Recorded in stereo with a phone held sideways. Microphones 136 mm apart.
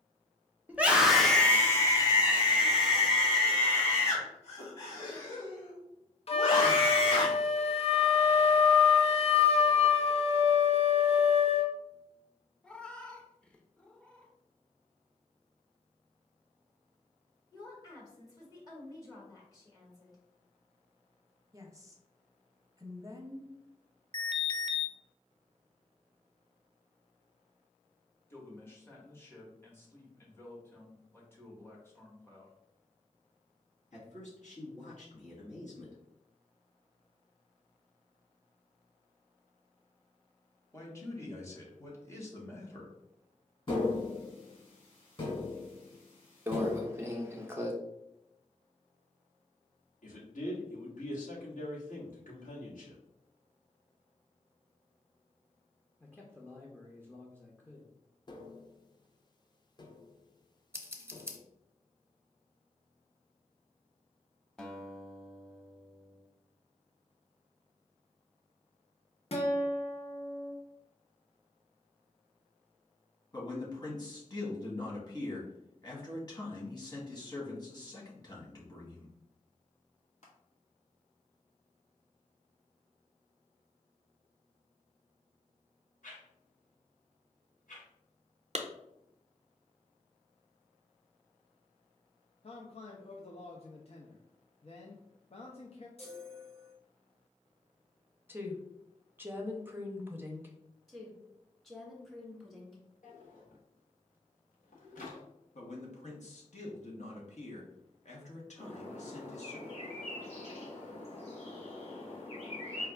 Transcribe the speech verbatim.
Only drawback, she answered. Yes. And then... Gilgamesh sat in the ship, and sleep enveloped him like to a black storm cloud. At first, she watched me in amazement. Why, Judy, I said, what is the matter? Door opening and closing. If it did, it would be a secondary thing to companionship. I kept the library as long as I could. But when the prince still did not appear, after a time he sent his servants a second time to bring him. Tom climbed over the logs in the tender. Then, balancing carefully... Two. German prune pudding. Two. German prune pudding. But when the prince still did not appear, after a time he sent his servant...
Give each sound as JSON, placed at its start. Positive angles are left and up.
{"t": 0.7, "sound": "a scream", "side_deg": -10, "distance_m": 0.8}
{"t": 6.3, "sound": "a flute", "side_deg": 50, "distance_m": 0.6}
{"t": 12.6, "sound": "a cat meowing", "side_deg": 5, "distance_m": 0.5}
{"t": 17.5, "sound": "a woman speaking", "side_deg": 20, "distance_m": 1.4}
{"t": 21.5, "sound": "a woman speaking", "side_deg": -25, "distance_m": 0.7}
{"t": 24.1, "sound": "an alarm", "side_deg": -55, "distance_m": 0.5}
{"t": 28.3, "sound": "a man speaking", "side_deg": 20, "distance_m": 1.3}
{"t": 33.9, "sound": "a man speaking", "side_deg": 60, "distance_m": 2.0}
{"t": 40.7, "sound": "a man speaking", "side_deg": 20, "distance_m": 1.0}
{"t": 43.7, "sound": "tapping", "side_deg": 35, "distance_m": 1.6}
{"t": 46.5, "sound": "a microwave", "side_deg": -15, "distance_m": 0.6}
{"t": 50.0, "sound": "a man speaking", "side_deg": 75, "distance_m": 1.8}
{"t": 56.0, "sound": "a man speaking", "side_deg": 10, "distance_m": 0.6}
{"t": 58.3, "sound": "tapping", "side_deg": 30, "distance_m": 0.5}
{"t": 60.7, "sound": "scissors", "side_deg": -20, "distance_m": 0.6}
{"t": 64.6, "sound": "a guitar", "side_deg": 5, "distance_m": 0.7}
{"t": 69.3, "sound": "a guitar", "side_deg": 45, "distance_m": 0.7}
{"t": 73.3, "sound": "a man speaking", "side_deg": 30, "distance_m": 1.5}
{"t": 80.2, "sound": "crushing", "side_deg": 60, "distance_m": 1.3}
{"t": 86.0, "sound": "a whoosh", "side_deg": 75, "distance_m": 2.0}
{"t": 88.5, "sound": "a clap", "side_deg": -55, "distance_m": 0.5}
{"t": 92.4, "sound": "a man speaking", "side_deg": 50, "distance_m": 0.5}
{"t": 96.0, "sound": "a chime", "side_deg": 50, "distance_m": 1.4}
{"t": 98.3, "sound": "a woman speaking", "side_deg": -15, "distance_m": 0.7}
{"t": 100.9, "sound": "a woman speaking", "side_deg": 0, "distance_m": 1.4}
{"t": 103.0, "sound": "a drawer", "side_deg": 80, "distance_m": 1.1}
{"t": 105.5, "sound": "a man speaking", "side_deg": 60, "distance_m": 1.1}
{"t": 108.6, "sound": "a bird", "side_deg": 50, "distance_m": 1.8}